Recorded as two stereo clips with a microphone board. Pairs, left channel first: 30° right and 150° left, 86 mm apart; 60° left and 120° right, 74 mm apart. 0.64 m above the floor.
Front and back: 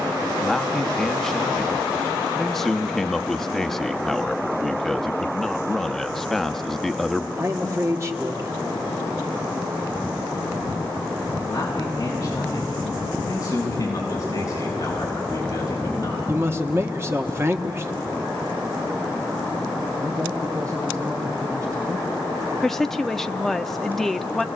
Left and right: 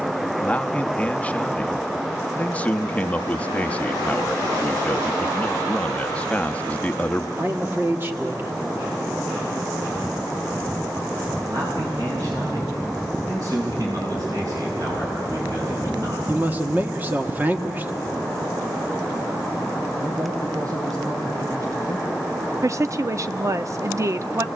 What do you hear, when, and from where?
0.4 s a man speaking: 50° left, 0.8 m
7.4 s a man speaking: 170° right, 1.7 m
11.5 s a man speaking: 80° right, 7 m
16.3 s a man speaking: 170° right, 1.4 m
20.0 s a man speaking: 160° right, 3 m
22.6 s a woman speaking: 115° right, 0.7 m